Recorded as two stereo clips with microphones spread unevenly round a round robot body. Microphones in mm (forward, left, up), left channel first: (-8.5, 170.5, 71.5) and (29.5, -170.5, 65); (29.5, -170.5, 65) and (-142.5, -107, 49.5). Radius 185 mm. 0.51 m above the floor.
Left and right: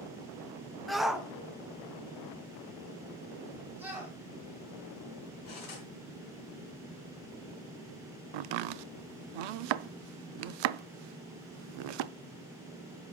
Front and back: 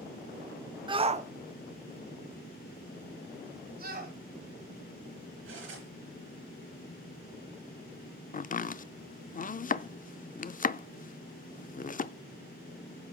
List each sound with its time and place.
0.9 s a shout: 170° right, 0.8 m
5.5 s cutlery clinking: 140° left, 3.5 m
8.3 s chopping: 75° right, 0.5 m